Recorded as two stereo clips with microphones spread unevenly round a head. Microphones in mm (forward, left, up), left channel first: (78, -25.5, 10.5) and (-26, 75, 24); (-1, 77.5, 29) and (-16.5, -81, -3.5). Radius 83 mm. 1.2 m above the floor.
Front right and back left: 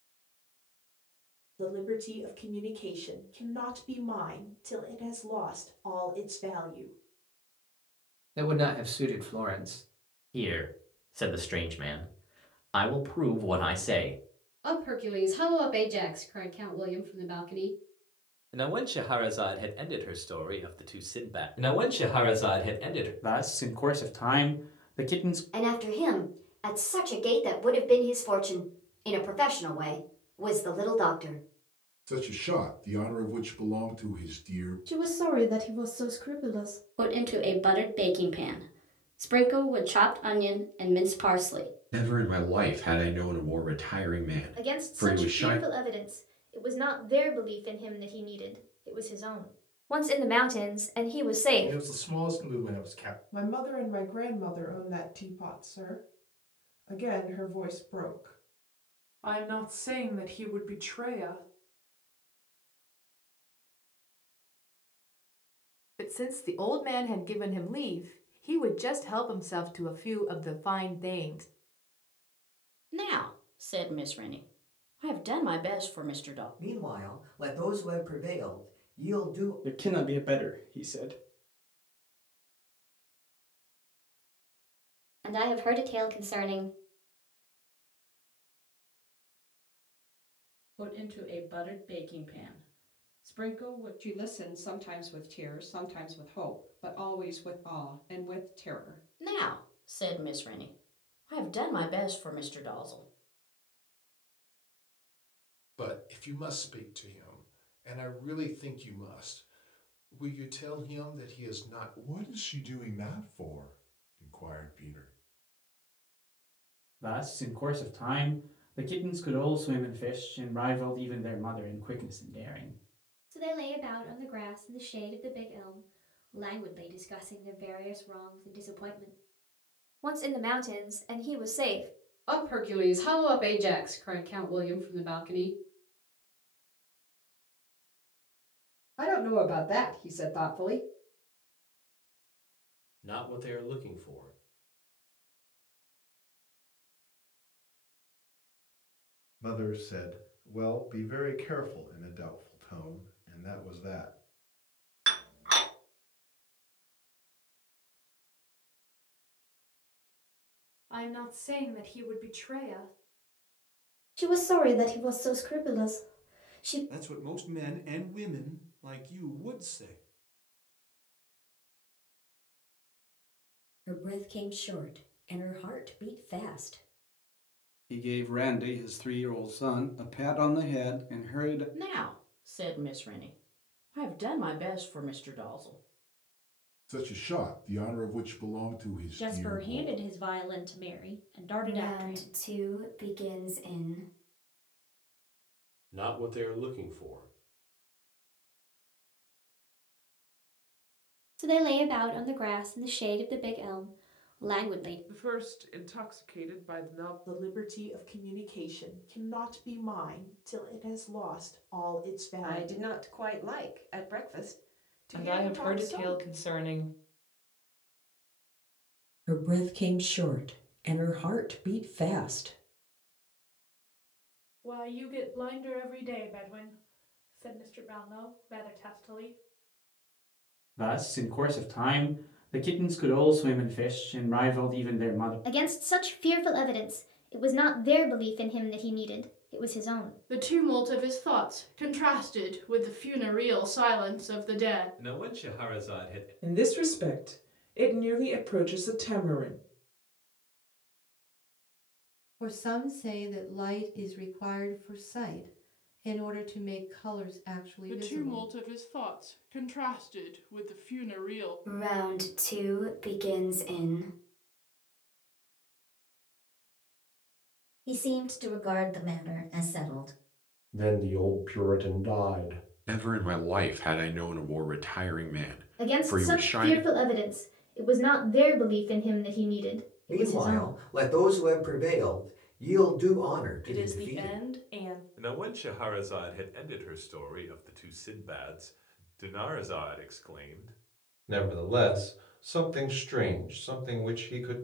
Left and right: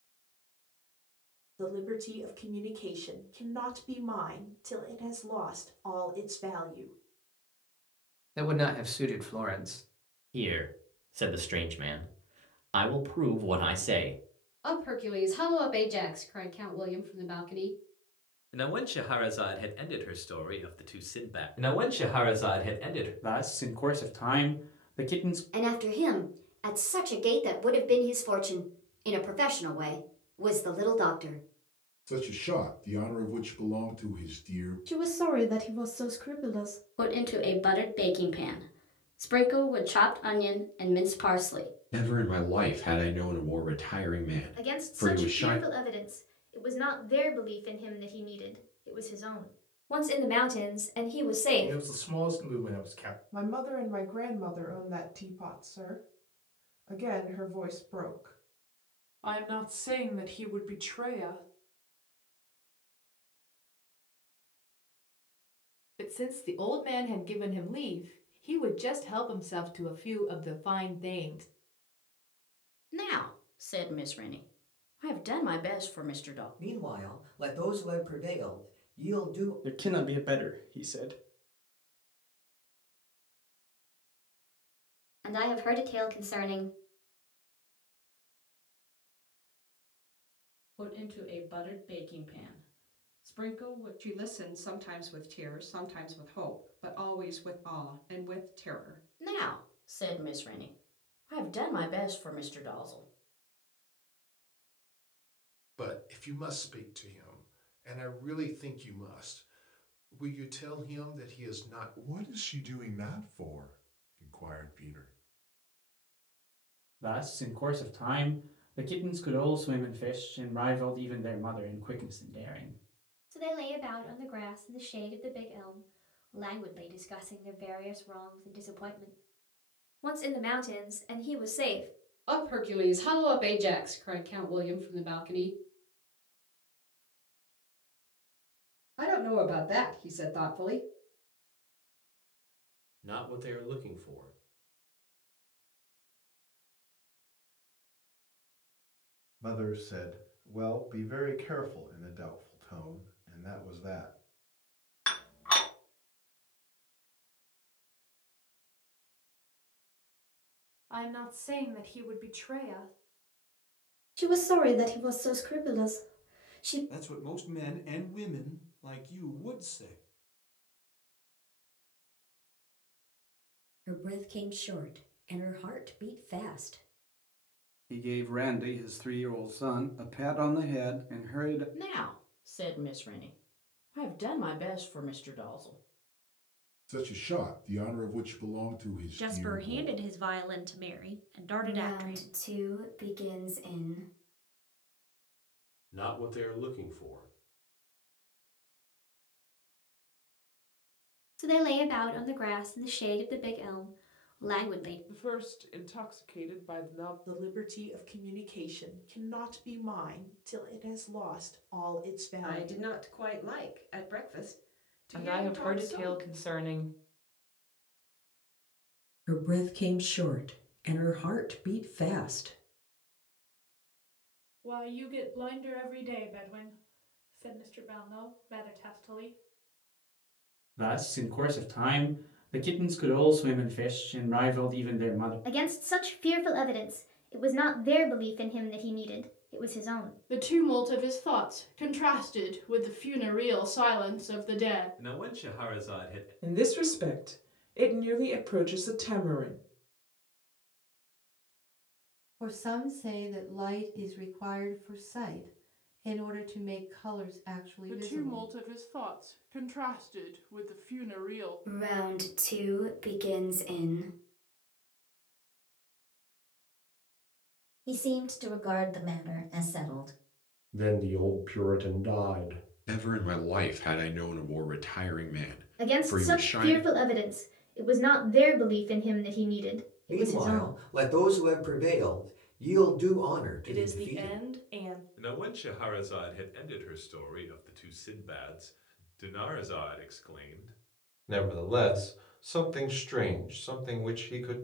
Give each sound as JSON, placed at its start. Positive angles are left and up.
{"t": 1.6, "sound": "a woman speaking", "azimuth_deg": -170, "distance_m": 1.0}
{"t": 8.4, "sound": "a man speaking", "azimuth_deg": -175, "distance_m": 0.7}
{"t": 10.3, "sound": "a man speaking", "azimuth_deg": -130, "distance_m": 0.7}
{"t": 14.6, "sound": "a woman speaking", "azimuth_deg": 175, "distance_m": 1.5}
{"t": 18.5, "sound": "a man speaking", "azimuth_deg": 75, "distance_m": 0.6}
{"t": 21.6, "sound": "a man speaking", "azimuth_deg": -5, "distance_m": 1.0}
{"t": 23.2, "sound": "a man speaking", "azimuth_deg": 5, "distance_m": 0.6}
{"t": 25.5, "sound": "a woman speaking", "azimuth_deg": -130, "distance_m": 1.2}
{"t": 32.1, "sound": "a man speaking", "azimuth_deg": 135, "distance_m": 0.9}
{"t": 34.9, "sound": "a woman speaking", "azimuth_deg": -170, "distance_m": 0.5}
{"t": 37.0, "sound": "a woman speaking", "azimuth_deg": 110, "distance_m": 0.8}
{"t": 41.9, "sound": "a man speaking", "azimuth_deg": 140, "distance_m": 0.5}
{"t": 44.6, "sound": "a woman speaking", "azimuth_deg": 75, "distance_m": 0.9}
{"t": 49.9, "sound": "a woman speaking", "azimuth_deg": 35, "distance_m": 0.6}
{"t": 51.6, "sound": "a man speaking", "azimuth_deg": -170, "distance_m": 1.2}
{"t": 53.3, "sound": "a woman speaking", "azimuth_deg": -30, "distance_m": 1.0}
{"t": 59.2, "sound": "a woman speaking", "azimuth_deg": -145, "distance_m": 1.1}
{"t": 66.0, "sound": "a woman speaking", "azimuth_deg": 30, "distance_m": 0.5}
{"t": 72.9, "sound": "a woman speaking", "azimuth_deg": 95, "distance_m": 0.6}
{"t": 76.6, "sound": "a man speaking", "azimuth_deg": -150, "distance_m": 1.2}
{"t": 79.6, "sound": "a man speaking", "azimuth_deg": -160, "distance_m": 0.7}
{"t": 85.2, "sound": "a woman speaking", "azimuth_deg": 85, "distance_m": 0.8}
{"t": 90.8, "sound": "a woman speaking", "azimuth_deg": 150, "distance_m": 1.2}
{"t": 94.0, "sound": "a woman speaking", "azimuth_deg": -105, "distance_m": 0.9}
{"t": 99.2, "sound": "a woman speaking", "azimuth_deg": 10, "distance_m": 0.8}
{"t": 105.8, "sound": "a man speaking", "azimuth_deg": -15, "distance_m": 0.9}
{"t": 112.0, "sound": "a man speaking", "azimuth_deg": -95, "distance_m": 0.7}
{"t": 117.0, "sound": "a man speaking", "azimuth_deg": -145, "distance_m": 0.8}
{"t": 123.3, "sound": "a woman speaking", "azimuth_deg": 170, "distance_m": 1.4}
{"t": 130.0, "sound": "a woman speaking", "azimuth_deg": 70, "distance_m": 0.7}
{"t": 132.3, "sound": "a woman speaking", "azimuth_deg": -140, "distance_m": 1.3}
{"t": 139.0, "sound": "a woman speaking", "azimuth_deg": -125, "distance_m": 0.9}
{"t": 143.0, "sound": "a man speaking", "azimuth_deg": -80, "distance_m": 0.7}
{"t": 149.4, "sound": "a man speaking", "azimuth_deg": -25, "distance_m": 1.0}
{"t": 155.1, "sound": "dishes clattering", "azimuth_deg": 165, "distance_m": 1.4}
{"t": 160.9, "sound": "a woman speaking", "azimuth_deg": -170, "distance_m": 1.1}
{"t": 164.2, "sound": "a woman speaking", "azimuth_deg": -125, "distance_m": 1.3}
{"t": 166.9, "sound": "a man speaking", "azimuth_deg": 135, "distance_m": 0.6}
{"t": 173.9, "sound": "a woman speaking", "azimuth_deg": -85, "distance_m": 0.8}
{"t": 177.9, "sound": "a man speaking", "azimuth_deg": -30, "distance_m": 0.6}
{"t": 181.7, "sound": "a woman speaking", "azimuth_deg": 125, "distance_m": 0.5}
{"t": 186.9, "sound": "a man speaking", "azimuth_deg": -120, "distance_m": 1.5}
{"t": 189.2, "sound": "a woman speaking", "azimuth_deg": -105, "distance_m": 0.5}
{"t": 191.6, "sound": "a woman speaking", "azimuth_deg": -170, "distance_m": 1.2}
{"t": 195.9, "sound": "a man speaking", "azimuth_deg": 85, "distance_m": 0.8}
{"t": 201.4, "sound": "a woman speaking", "azimuth_deg": 80, "distance_m": 0.7}
{"t": 205.1, "sound": "a woman speaking", "azimuth_deg": 145, "distance_m": 0.6}
{"t": 207.3, "sound": "a woman speaking", "azimuth_deg": -110, "distance_m": 0.9}
{"t": 212.4, "sound": "a woman speaking", "azimuth_deg": 65, "distance_m": 1.0}
{"t": 215.1, "sound": "a woman speaking", "azimuth_deg": -5, "distance_m": 0.7}
{"t": 219.3, "sound": "a woman speaking", "azimuth_deg": 85, "distance_m": 1.1}
{"t": 224.6, "sound": "a woman speaking", "azimuth_deg": -130, "distance_m": 1.2}
{"t": 230.8, "sound": "a man speaking", "azimuth_deg": -130, "distance_m": 1.4}
{"t": 235.4, "sound": "a woman speaking", "azimuth_deg": -5, "distance_m": 0.5}
{"t": 240.3, "sound": "a woman speaking", "azimuth_deg": 135, "distance_m": 0.8}
{"t": 245.0, "sound": "a man speaking", "azimuth_deg": 160, "distance_m": 1.4}
{"t": 246.4, "sound": "a woman speaking", "azimuth_deg": -165, "distance_m": 1.1}
{"t": 252.4, "sound": "a woman speaking", "azimuth_deg": -25, "distance_m": 1.1}
{"t": 257.9, "sound": "a woman speaking", "azimuth_deg": -30, "distance_m": 0.5}
{"t": 261.6, "sound": "a woman speaking", "azimuth_deg": -130, "distance_m": 1.1}
{"t": 267.9, "sound": "a woman speaking", "azimuth_deg": -170, "distance_m": 1.2}
{"t": 270.7, "sound": "a man speaking", "azimuth_deg": -125, "distance_m": 1.3}
{"t": 272.9, "sound": "a man speaking", "azimuth_deg": 55, "distance_m": 0.5}
{"t": 275.8, "sound": "a woman speaking", "azimuth_deg": -100, "distance_m": 0.8}
{"t": 280.1, "sound": "a man speaking", "azimuth_deg": -125, "distance_m": 1.2}
{"t": 283.7, "sound": "a woman speaking", "azimuth_deg": -80, "distance_m": 0.6}
{"t": 285.2, "sound": "a man speaking", "azimuth_deg": 60, "distance_m": 0.7}
{"t": 291.3, "sound": "a man speaking", "azimuth_deg": 175, "distance_m": 1.2}